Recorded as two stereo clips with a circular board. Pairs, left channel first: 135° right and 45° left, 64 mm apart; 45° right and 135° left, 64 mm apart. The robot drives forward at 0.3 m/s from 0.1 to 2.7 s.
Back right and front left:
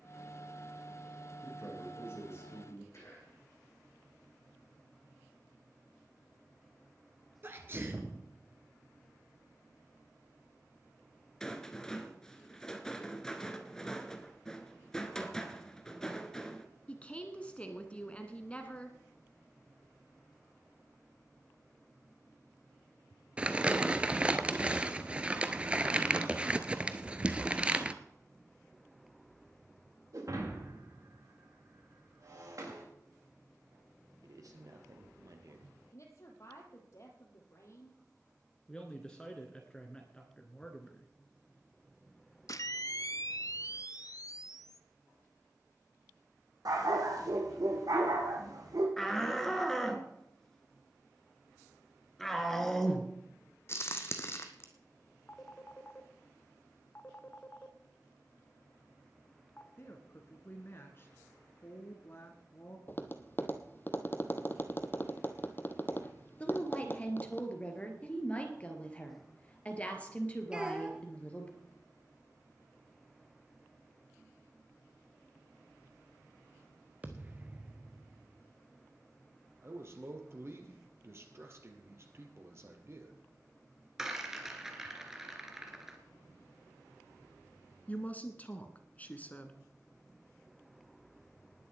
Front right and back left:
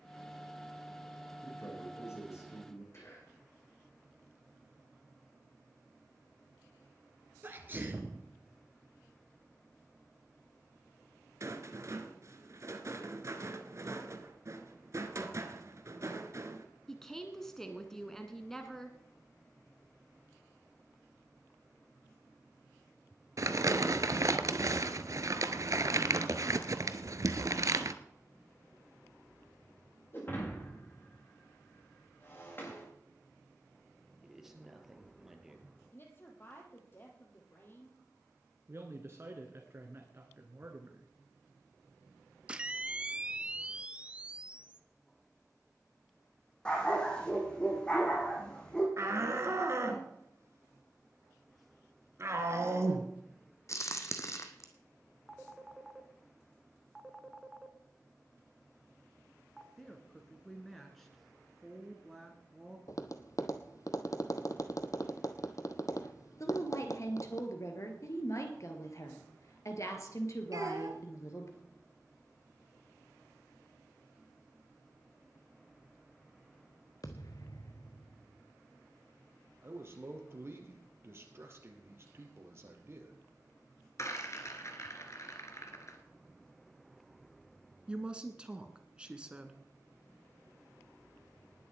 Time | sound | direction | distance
1.4 | a man speaking | 85° right | 6 m
2.9 | whispering | 95° right | 6 m
7.4 | a sneeze | 85° left | 2 m
11.4 | a rattle | 145° left | 1.3 m
16.9 | a woman speaking | 115° right | 1.1 m
23.4 | crumpling | 115° left | 0.8 m
30.1 | breaking glass | 10° left | 7 m
34.2 | a man speaking | 50° left | 3 m
35.9 | a woman speaking | 100° right | 3.5 m
38.7 | a man speaking | 155° left | 1.6 m
42.5 | a camera shutter | 155° right | 0.6 m
46.6 | a dog barking | 30° left | 3 m
49.0 | a shout | 145° left | 2 m
53.7 | a crack | 85° right | 1.7 m
55.3 | a phone ringing | 145° right | 0.7 m
59.8 | a woman speaking | 130° right | 1.7 m
62.9 | tapping | 80° right | 1.1 m
66.4 | a woman speaking | 70° right | 3 m
70.5 | a child speaking | 120° left | 1.7 m
77.0 | a thud | 20° right | 1.3 m
79.6 | a man speaking | 90° left | 3 m
84.0 | a rattle | 35° right | 2 m
87.9 | a woman speaking | 165° right | 1.4 m